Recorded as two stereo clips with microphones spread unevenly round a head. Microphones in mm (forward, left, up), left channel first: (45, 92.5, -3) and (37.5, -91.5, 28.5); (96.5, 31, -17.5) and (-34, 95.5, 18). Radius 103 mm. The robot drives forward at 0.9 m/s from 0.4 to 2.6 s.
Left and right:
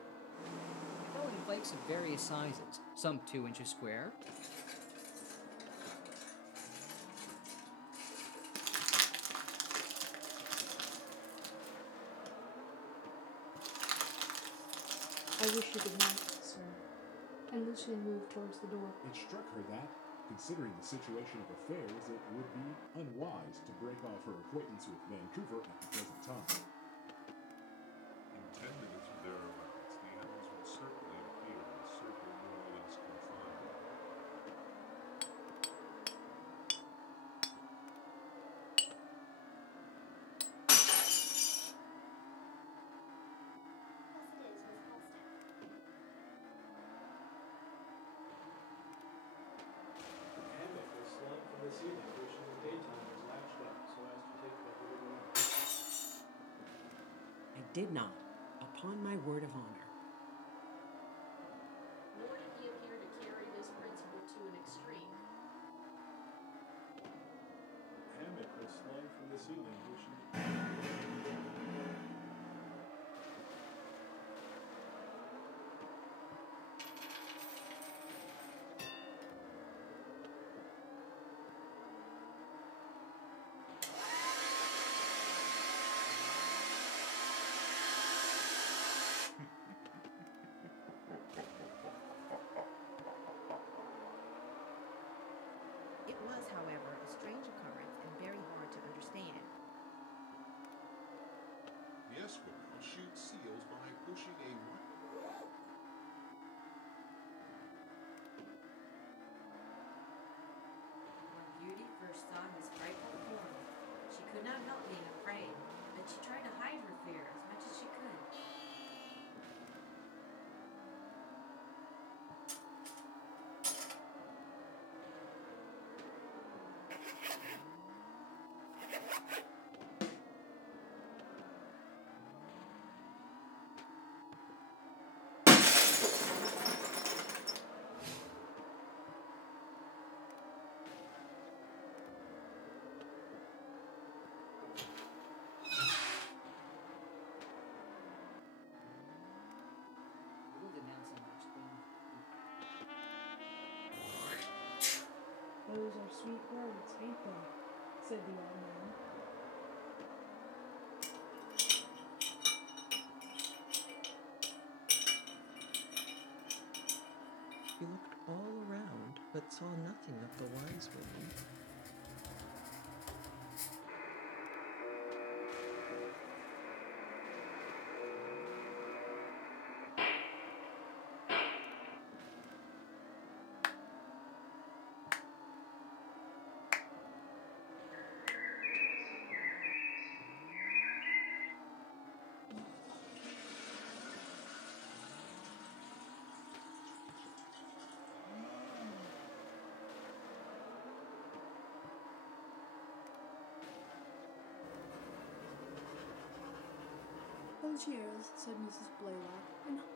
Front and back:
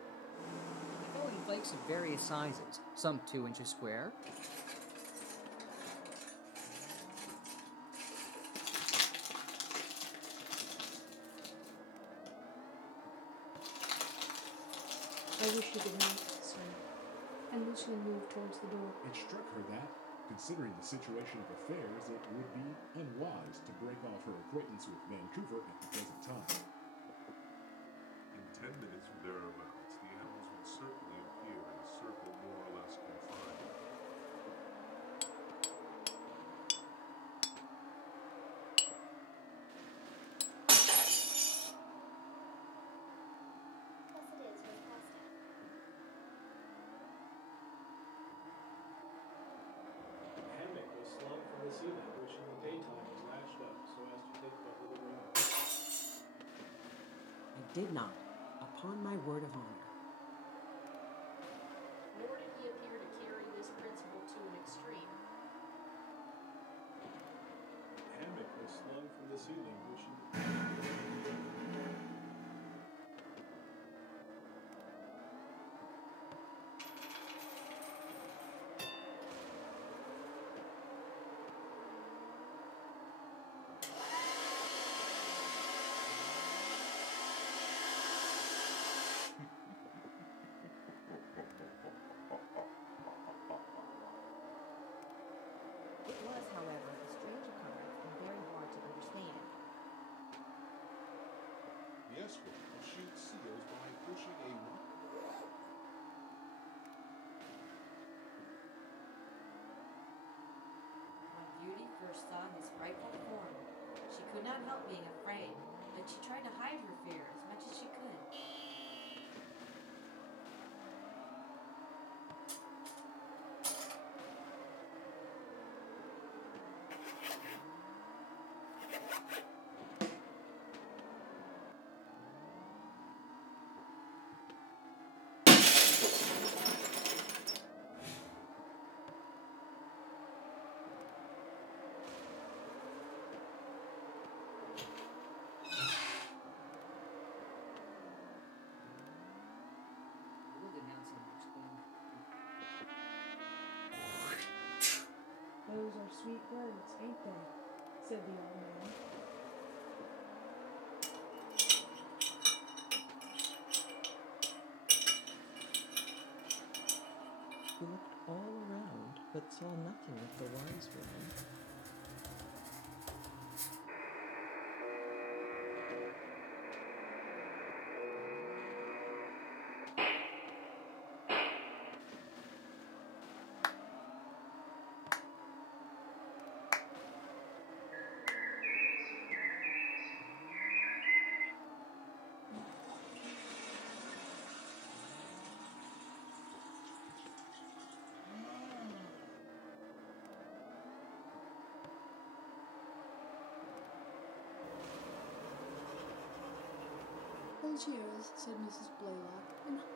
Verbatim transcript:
Falling flakes of various sizes, some two inches square, I wish you good night, sir. And Lucian moved towards the door. It struck her that, considering the situation of affairs, it would be unwise to break off her acquaintance with Vancouver at the present time. In ten minutes or thereabouts, the animals would certainly appear in a circle more or less confined. The ceiling, which in the daytime is latched up so as to take up a little water. I did not, upon my word of honor. Nor did he appear to carry this principle to an extreme. A hammock was slung from the ceiling, which It was, however, a strange occurrence and very hard to understand. The escort will shoot seals by pushing a... When Beauty first saw his frightful form, she could not help being afraid, but she tried to hide her fear as much as she could. Those are sweet words, ain't they? Said the old man. He looked all around, but saw nothing of the wise woman. Cheers, said Missus Blaylock, and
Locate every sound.
1.0 s a man speaking: 15° left, 1.5 m; by 4.1 s 85° left, 0.5 m
4.2 s keys jangling: 140° left, 5.5 m
8.6 s crumpling: 90° right, 1.0 m
15.4 s a woman speaking: 160° left, 1.6 m
19.0 s a man speaking: 155° left, 0.9 m
25.8 s tape being pulled: 80° right, 3 m
28.3 s a man speaking: 85° left, 2 m
35.2 s hammering: 5° right, 0.5 m
40.7 s breaking glass: 110° left, 1.2 m
44.1 s a woman speaking: 110° left, 4 m
50.5 s a man speaking: 150° left, 4 m
55.3 s breaking glass: 135° left, 5 m
57.5 s a woman speaking: 55° right, 0.6 m
62.1 s a woman speaking: 120° left, 4.5 m
68.1 s a man speaking: 165° left, 1.5 m
70.3 s knocking: straight behind, 1.2 m
76.8 s a dropped coin: 135° right, 2 m
78.8 s a bell: 145° left, 5.5 m
83.8 s a hair dryer: 95° right, 1.2 m
89.4 s laughter: 50° right, 0.9 m
96.1 s a woman speaking: 130° right, 0.5 m
102.1 s a man speaking: 95° right, 2.0 m
104.9 s a zipper: 175° right, 1.3 m
111.3 s a woman speaking: 110° left, 4.5 m
118.3 s a buzzer: 125° left, 1.8 m
122.5 s cutlery clinking: 145° right, 1.5 m
126.9 s a zipper: 45° right, 0.6 m
130.0 s a snare drum: 135° left, 1.3 m
135.5 s breaking glass: 165° right, 0.7 m
137.9 s a whoosh: 110° right, 1.1 m
144.6 s a squeak: 125° right, 1.8 m
150.5 s a man speaking: 155° right, 1.4 m
152.3 s a trumpet: 145° left, 0.5 m
153.9 s throat clearing: 125° left, 6 m
155.7 s a woman speaking: 150° right, 0.7 m
161.0 s a rattle: 140° left, 3.5 m
167.8 s a woman speaking: 70° right, 0.6 m
170.3 s writing: 110° left, 3 m
173.9 s a buzzer: 135° left, 6 m
180.0 s a gunshot: 125° left, 4.5 m
183.6 s a clap: 45° left, 0.6 m
187.9 s a bird: 145° left, 5.5 m
192.5 s a toilet flushing: 115° left, 6.5 m
198.1 s a blender: 145° left, 3.5 m
204.6 s writing: 120° left, 5.5 m
207.6 s a woman speaking: 20° left, 0.9 m